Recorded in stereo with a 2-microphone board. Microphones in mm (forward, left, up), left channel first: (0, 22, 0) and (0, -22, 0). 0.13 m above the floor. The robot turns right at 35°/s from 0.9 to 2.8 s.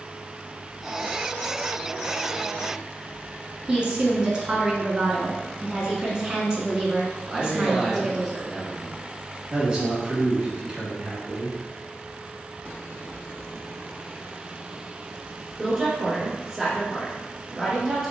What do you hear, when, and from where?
3.7 s a woman speaking: 20° right (ahead or behind), 1.2 m
7.3 s a man speaking: 10° right (ahead or behind), 1.3 m
9.5 s a man speaking: 15° right (ahead or behind), 1.5 m
15.6 s a woman speaking: 10° right (ahead or behind), 1.6 m